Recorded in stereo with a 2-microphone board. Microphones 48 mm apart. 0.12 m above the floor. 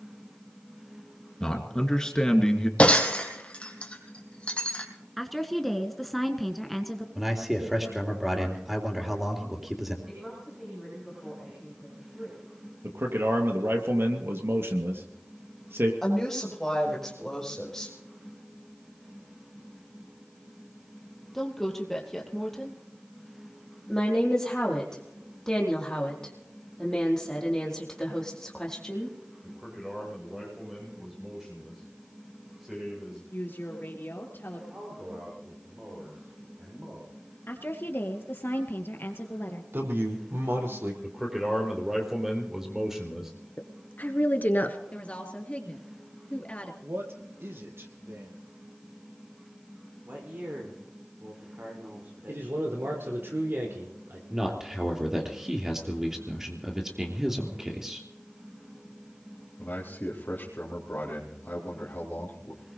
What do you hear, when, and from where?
1.4 s a man speaking: 15° left (ahead or behind), 1.8 m
2.8 s breaking glass: 25° left (ahead or behind), 2 m
5.2 s a woman speaking: centre (ahead or behind), 1.3 m
7.2 s a man speaking: 5° right (ahead or behind), 3.5 m
10.1 s a woman speaking: 10° right (ahead or behind), 9 m
12.8 s a man speaking: 65° right (ahead or behind), 2.5 m
16.0 s a woman speaking: 10° left (ahead or behind), 5.5 m
21.3 s a woman speaking: 5° left (ahead or behind), 2.5 m
23.9 s a woman speaking: 15° left (ahead or behind), 4 m
29.4 s a man speaking: 5° right (ahead or behind), 8.5 m
33.3 s a woman speaking: 50° left (ahead or behind), 3 m
34.7 s a man speaking: 35° right (ahead or behind), 6 m
37.5 s a woman speaking: 55° left (ahead or behind), 2 m
39.7 s a man speaking: 60° right (ahead or behind), 5 m
41.0 s a man speaking: 10° right (ahead or behind), 4 m
43.6 s a woman speaking: 45° left (ahead or behind), 1.4 m
44.9 s a woman speaking: 30° left (ahead or behind), 2.5 m
46.8 s a man speaking: 60° right (ahead or behind), 2.5 m
50.0 s a man speaking: 45° right (ahead or behind), 6 m
52.3 s a man speaking: 60° right (ahead or behind), 5 m
54.3 s a man speaking: 10° right (ahead or behind), 3 m
59.6 s a man speaking: 45° left (ahead or behind), 4 m